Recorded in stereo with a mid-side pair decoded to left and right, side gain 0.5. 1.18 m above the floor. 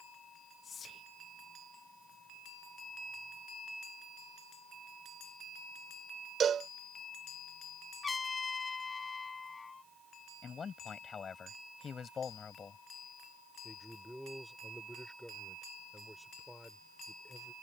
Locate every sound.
0.6 s whispering: 40° left
6.4 s a cowbell: 45° right
8.0 s a trumpet: 25° left
10.4 s a man speaking: 40° left
13.6 s a man speaking: straight ahead